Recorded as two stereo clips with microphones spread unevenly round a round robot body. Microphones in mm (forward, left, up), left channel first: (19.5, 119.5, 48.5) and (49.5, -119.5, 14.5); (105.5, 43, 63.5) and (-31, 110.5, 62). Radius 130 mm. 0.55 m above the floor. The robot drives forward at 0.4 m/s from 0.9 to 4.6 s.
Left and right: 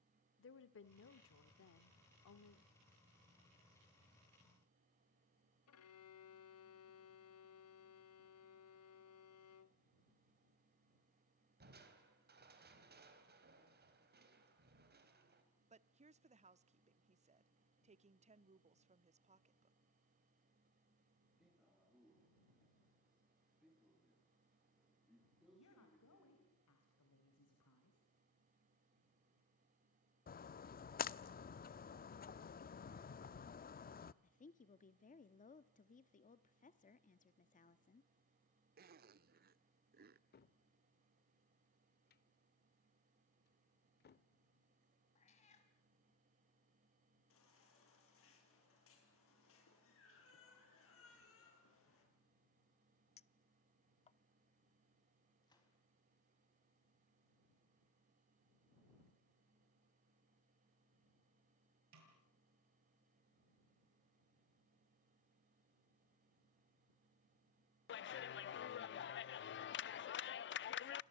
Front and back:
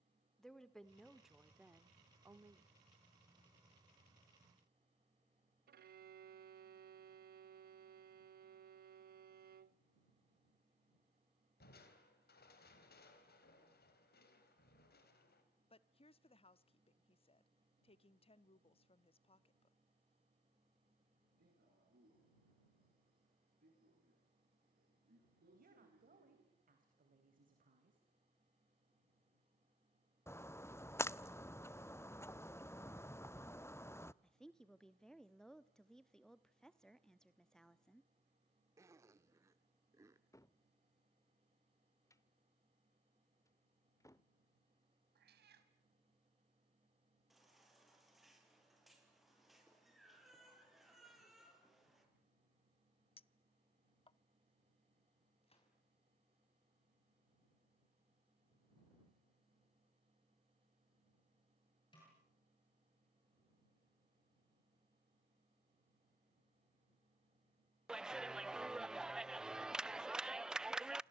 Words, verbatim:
There would have been no joy then, only... But here's for the housekeeping, he said, taking ten rubles from his pocketbook. You're not going? Asked the lady in surprise. I think he will be very loath to leave the old professor, answered Miss Allison.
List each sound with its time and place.
0.4 s a woman speaking: 60° left, 1.6 m; by 2.7 s 90° left, 1.4 m
5.7 s a violin: 135° left, 0.9 m
11.6 s crushing: 35° right, 3.5 m
15.7 s a woman speaking: 50° right, 0.8 m
21.4 s a man speaking: 170° right, 7.5 m
25.5 s a woman speaking: 130° left, 3.5 m
30.3 s a splash: 45° left, 0.7 m
34.2 s a woman speaking: 60° left, 1.0 m
38.8 s a zipper: 135° right, 0.5 m
40.3 s a cupboard door: 45° left, 0.8 m
45.1 s a cat meowing: 165° left, 2.5 m
47.3 s a baby crying: 65° left, 6.5 m
53.2 s a clink: 30° left, 0.5 m
55.4 s a gunshot: 25° left, 5.5 m
61.9 s a snare drum: 95° right, 8 m
67.9 s a clap: 70° left, 0.6 m